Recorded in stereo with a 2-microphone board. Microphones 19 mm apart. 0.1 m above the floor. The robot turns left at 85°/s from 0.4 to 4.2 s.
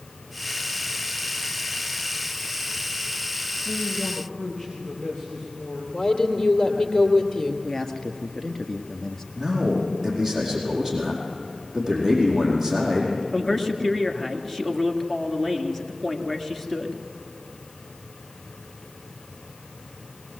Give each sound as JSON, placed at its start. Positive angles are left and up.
{"t": 3.6, "sound": "a man speaking", "azimuth_deg": 85, "distance_m": 8.0}
{"t": 5.9, "sound": "a woman speaking", "side_deg": 45, "distance_m": 2.0}
{"t": 7.6, "sound": "a man speaking", "side_deg": 30, "distance_m": 1.6}
{"t": 9.3, "sound": "a man speaking", "side_deg": 0, "distance_m": 4.5}
{"t": 13.3, "sound": "a man speaking", "side_deg": 20, "distance_m": 1.5}